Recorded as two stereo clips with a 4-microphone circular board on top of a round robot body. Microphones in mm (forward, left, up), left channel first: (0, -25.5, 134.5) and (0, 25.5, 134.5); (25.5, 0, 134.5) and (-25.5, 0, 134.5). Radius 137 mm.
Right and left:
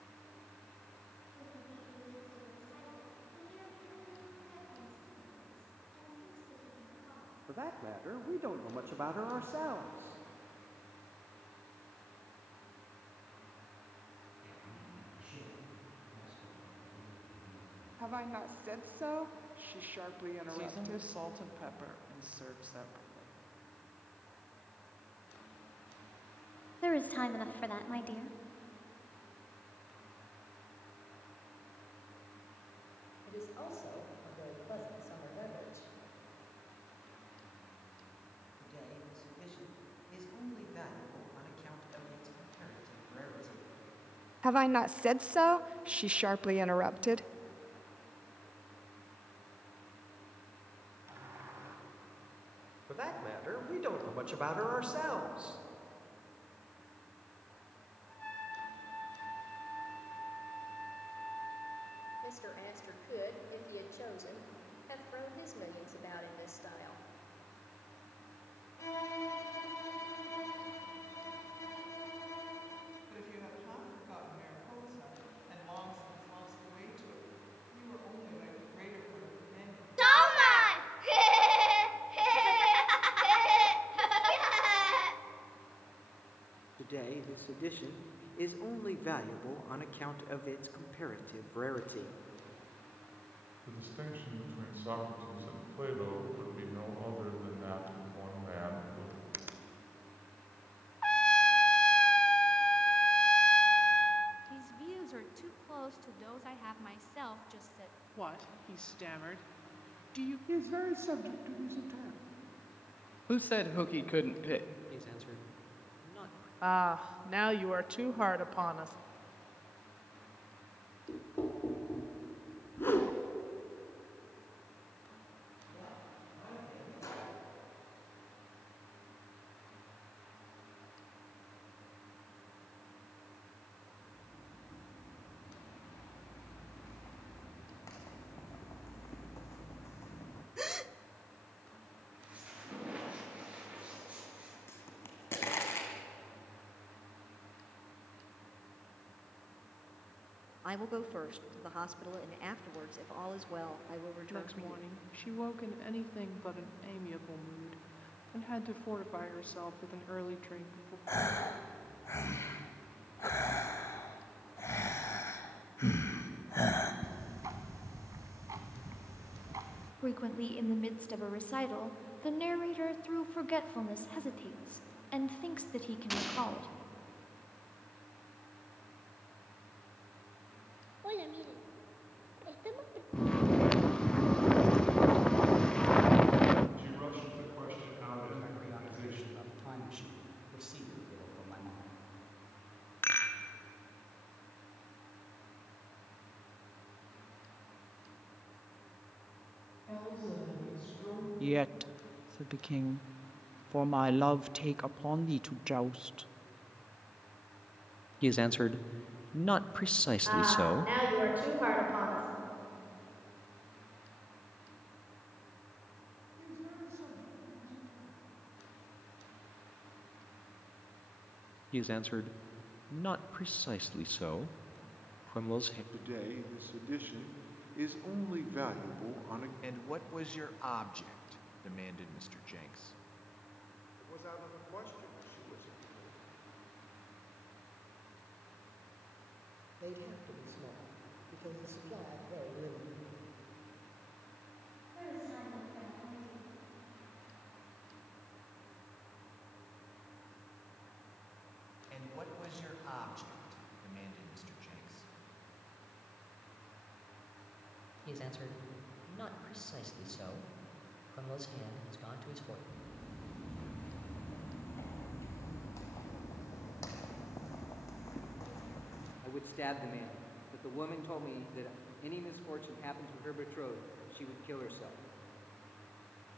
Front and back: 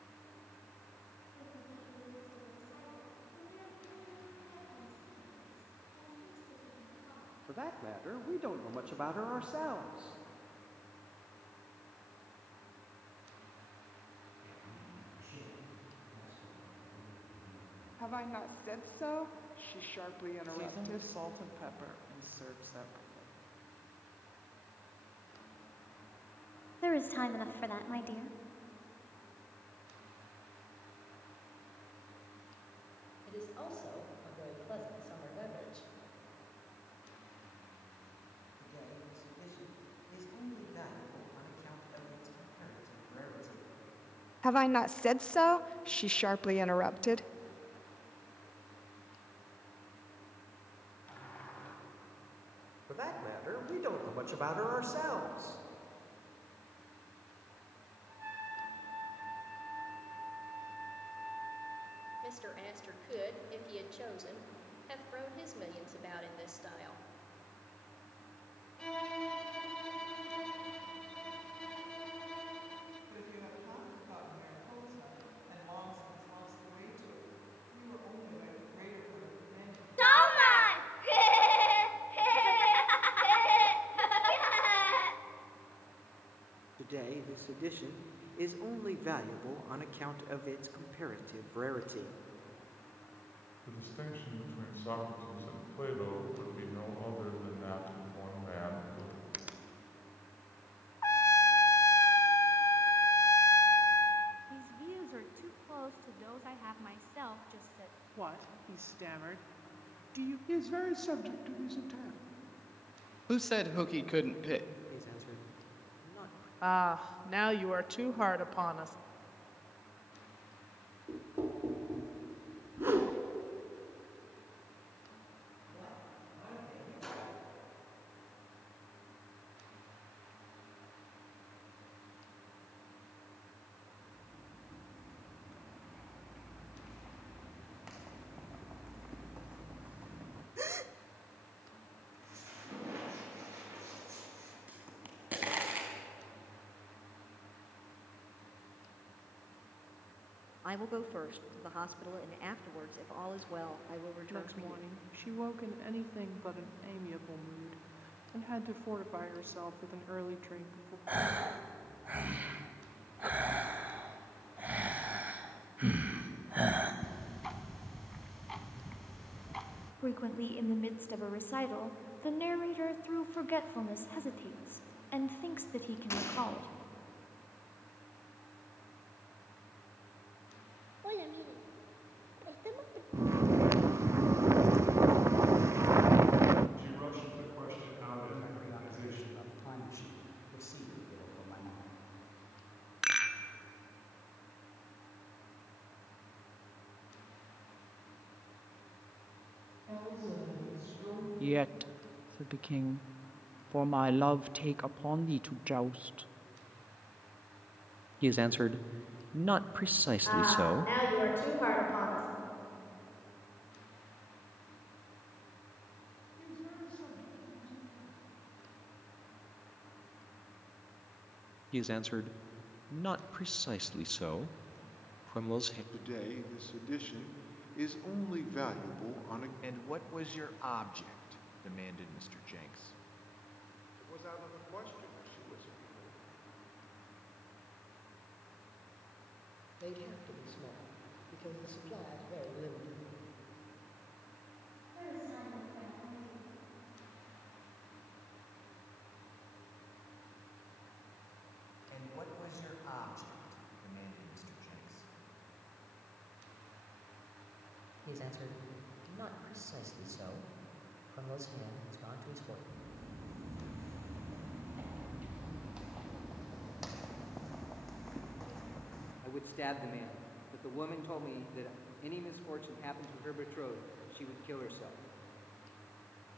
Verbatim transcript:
For that matter, we don't know much about her ourselves. Have I not said so? She sharply interrupted. Season with salt and pepper and serve separately. There is time enough for that, my dear. It is also a very pleasant summer beverage. Today, sufficient is only valuable on account of its comparative rarity. Have I not said so? She sharply interrupted. For that matter, we don't know much about her ourselves. Mister Astor could, if he had chosen, have thrown his millions about in this style. But if you have half forgotten Mariposa and long since lost the way to it, you are only like the greater part of the many. Donuts! Today, this edition is only valuable on account of its comparative rarity. The distinction between Socrates and Plato would be no other than that of one man who His views are too close to those I have myself, just that... What? He stammered. Do you... He is very subject to these attacks. Who said Hookie couldn't pick? He's answered. Not. Ah, now you are too hard upon us. I will go first to the hospital, and afterwards, if all is well, I will return. Next morning, she woke in anything but an amiable mood, and had to fortify herself with an early drink before... Frequently, in the midst of a recital, the narrator, through forgetfulness, hesitates, and thinks that he can recall it. She rushes the question out as my preoccupation about the time machine proceeded a little from my mind. Yet, said the king, for my love take upon thee to joust. He has answered, not precisely ah, so. Now you are too hard upon us. He has answered, not precisely so. Primrose Today, this edition is only valuable on a... And what was your object? Demanded Mister Jenks. It was out of the question that she was evil. They'd have to be small, because the supply is very limited. There is time enough for that, my dear. And what was your object? Demanded Mister Jenks. He has answered, not precisely so. Primrose's hand has gone to his forehead. I would stab the man, but the woman told me that if any misfortune happened to her betrothed, she would kill herself.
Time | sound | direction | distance
1.4 | a woman speaking | 20° right | 8 m
7.5 | a man speaking | 115° left | 1.3 m
14.4 | a man speaking | 155° left | 7 m
18.0 | a woman speaking | 50° left | 1.6 m
20.5 | a woman speaking | 145° left | 1.8 m
26.8 | a woman speaking | 40° right | 1.5 m
33.3 | a woman speaking | 70° right | 4 m
38.6 | a man speaking | 15° right | 4.5 m
44.4 | a woman speaking | 50° left | 0.7 m
51.1 | a sliding door | 60° left | 3 m
52.9 | a man speaking | 160° left | 2.5 m
58.1 | a trumpet | 150° right | 9 m
62.2 | a woman speaking | 105° right | 2.5 m
68.8 | a violin | 75° right | 2 m
73.1 | a woman speaking | 170° left | 5.5 m
80.0 | laughter | 25° left | 1.1 m
86.8 | a man speaking | 135° right | 1.5 m
93.7 | a man speaking | 45° left | 3.5 m
99.3 | a finger snap | 125° left | 1.4 m
101.0 | a trumpet | 15° right | 0.7 m
104.5 | a woman speaking | 175° right | 1.4 m
108.2 | a woman speaking | 160° right | 1.2 m
110.5 | a man speaking | 80° left | 1.8 m
113.3 | a man speaking | 80° right | 1.0 m
114.9 | a man speaking | 15° right | 2 m
116.6 | a woman speaking | 120° left | 0.9 m
121.1 | knocking | 140° right | 2 m
122.8 | a whoosh | 135° right | 1.1 m
125.7 | a man speaking | 120° right | 9.5 m
127.0 | a gunshot | 80° right | 4 m
133.9 | footsteps | 90° right | 7 m
140.6 | a gasp | 170° left | 0.6 m
142.1 | a squeak | 155° left | 7 m
144.7 | a pop | 125° right | 2.5 m
150.6 | a woman speaking | 145° left | 1.3 m
154.3 | a woman speaking | 145° right | 1.1 m
161.1 | a gasp | 120° right | 1.0 m
167.0 | ticking | 85° left | 0.9 m
170.0 | a woman speaking | 35° right | 1.5 m
176.1 | an explosion | straight ahead | 1.8 m
181.0 | a child speaking | 145° left | 1.4 m
183.1 | snoring | 160° right | 0.5 m
186.8 | a man speaking | 145° left | 6 m
188.2 | a man speaking | 15° left | 4 m
193.0 | a rattle | 100° right | 1.6 m
199.9 | a woman speaking | 150° right | 4 m
201.4 | a woman speaking | 150° left | 0.6 m
208.2 | a man speaking | 145° right | 0.8 m
210.2 | a woman speaking | 35° left | 3 m
216.4 | a man speaking | 65° left | 5.5 m
221.7 | a man speaking | 70° right | 0.9 m
225.9 | a man speaking | 60° left | 1.9 m
229.6 | a man speaking | 40° right | 1.0 m
234.0 | a man speaking | 55° right | 3 m
239.8 | a man speaking | 65° left | 3 m
244.9 | a woman speaking | 175° left | 6 m
251.9 | a man speaking | 5° right | 3.5 m
258.1 | a man speaking | 165° right | 3 m
262.7 | footsteps | 175° right | 1.5 m
269.2 | a man speaking | 45° right | 1.9 m